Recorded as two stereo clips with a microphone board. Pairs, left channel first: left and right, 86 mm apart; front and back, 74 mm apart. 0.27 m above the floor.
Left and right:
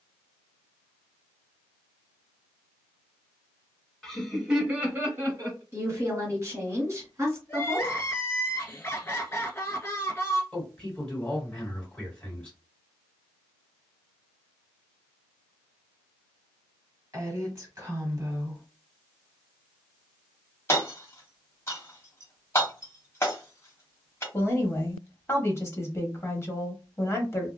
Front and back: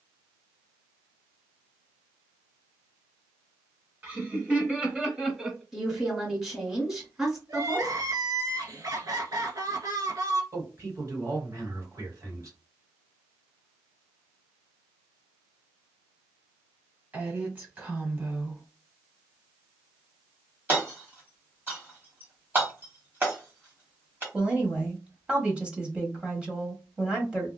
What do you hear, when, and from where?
4.0 s laughter: 155° left, 0.9 m; by 5.6 s 105° right, 1.2 m
5.7 s a woman speaking: 110° right, 1.7 m
7.5 s crying: 150° left, 0.8 m
10.5 s a man speaking: 160° left, 2.0 m
17.1 s a woman speaking: 125° right, 1.5 m
20.7 s hammering: 135° left, 1.4 m
24.3 s a woman speaking: 115° left, 1.0 m